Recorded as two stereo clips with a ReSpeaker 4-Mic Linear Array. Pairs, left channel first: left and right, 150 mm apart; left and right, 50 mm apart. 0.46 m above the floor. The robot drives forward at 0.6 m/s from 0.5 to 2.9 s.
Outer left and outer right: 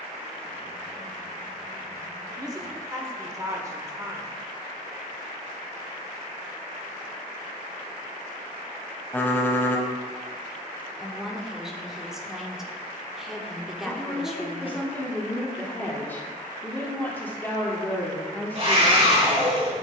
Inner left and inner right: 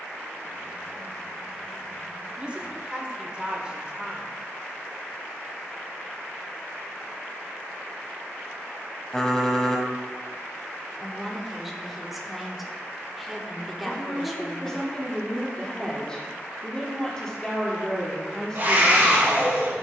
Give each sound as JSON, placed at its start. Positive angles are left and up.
{"t": 2.4, "sound": "a woman speaking", "side_deg": -25, "distance_m": 0.8}
{"t": 9.1, "sound": "typing on a keyboard", "side_deg": 15, "distance_m": 0.7}
{"t": 11.0, "sound": "a woman speaking", "side_deg": -5, "distance_m": 0.9}
{"t": 13.8, "sound": "a woman speaking", "side_deg": 15, "distance_m": 1.2}
{"t": 18.6, "sound": "a scream", "side_deg": -40, "distance_m": 2.0}